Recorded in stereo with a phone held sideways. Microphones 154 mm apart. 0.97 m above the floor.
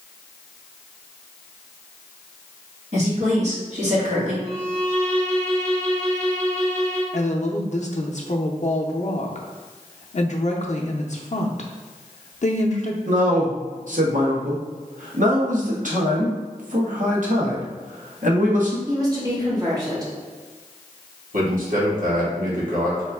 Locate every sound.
2.9 s a woman speaking: 50° right (ahead or behind), 2.0 m
4.4 s a violin: 5° left (ahead or behind), 2.0 m
7.1 s a woman speaking: 55° left (ahead or behind), 0.6 m
13.1 s a man speaking: 65° right (ahead or behind), 1.0 m
18.9 s a woman speaking: 25° right (ahead or behind), 1.8 m
21.3 s a man speaking: 70° right (ahead or behind), 1.7 m